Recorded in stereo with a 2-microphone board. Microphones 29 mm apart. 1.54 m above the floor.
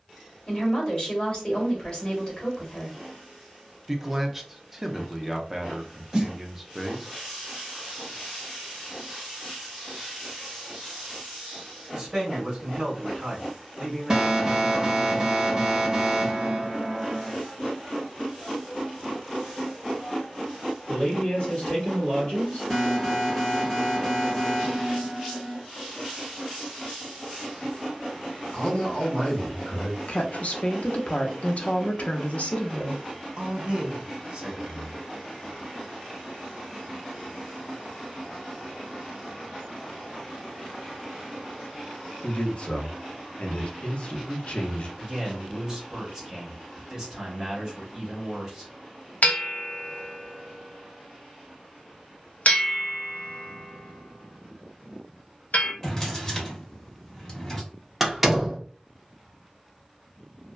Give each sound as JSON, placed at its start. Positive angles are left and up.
{"t": 0.5, "sound": "a woman speaking", "side_deg": 25, "distance_m": 1.4}
{"t": 3.9, "sound": "a man speaking", "side_deg": -10, "distance_m": 0.5}
{"t": 6.1, "sound": "a snare drum", "side_deg": -20, "distance_m": 1.2}
{"t": 11.9, "sound": "a man speaking", "side_deg": -30, "distance_m": 1.0}
{"t": 14.1, "sound": "an alarm", "side_deg": -25, "distance_m": 1.0}
{"t": 20.9, "sound": "a man speaking", "side_deg": 35, "distance_m": 1.2}
{"t": 22.7, "sound": "an alarm", "side_deg": 5, "distance_m": 1.3}
{"t": 28.5, "sound": "a man speaking", "side_deg": 25, "distance_m": 1.6}
{"t": 30.1, "sound": "a woman speaking", "side_deg": 55, "distance_m": 0.5}
{"t": 33.4, "sound": "a man speaking", "side_deg": -40, "distance_m": 1.0}
{"t": 42.2, "sound": "a man speaking", "side_deg": 50, "distance_m": 0.5}
{"t": 45.0, "sound": "a man speaking", "side_deg": -25, "distance_m": 1.1}
{"t": 49.2, "sound": "a bell", "side_deg": 65, "distance_m": 0.6}
{"t": 55.8, "sound": "a drawer", "side_deg": 20, "distance_m": 0.8}
{"t": 58.0, "sound": "a door slam", "side_deg": -10, "distance_m": 0.7}